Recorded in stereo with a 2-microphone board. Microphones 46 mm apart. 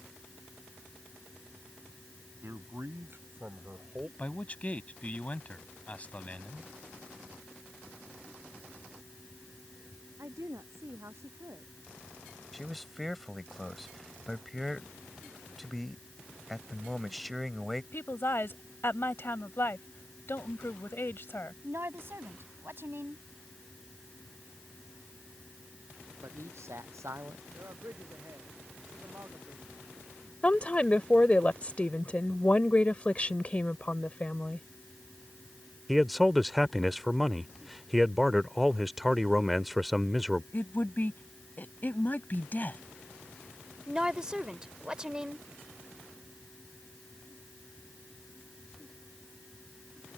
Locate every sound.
2.4 s a man speaking: 65° right (ahead or behind); by 4.1 s 35° right (ahead or behind)
4.2 s a man speaking: 30° left (ahead or behind)
10.2 s a woman speaking: 85° right
12.5 s a man speaking: 5° left (ahead or behind)
17.9 s a woman speaking: 60° left (ahead or behind)
21.6 s a woman speaking: 60° right (ahead or behind)
26.2 s a man speaking: 85° right
27.6 s a man speaking: 75° right (ahead or behind)
30.4 s a woman speaking: 30° left (ahead or behind)
35.9 s a man speaking: 5° right (ahead or behind)
40.5 s a woman speaking: 40° left (ahead or behind)
43.9 s a woman speaking: 20° right (ahead or behind)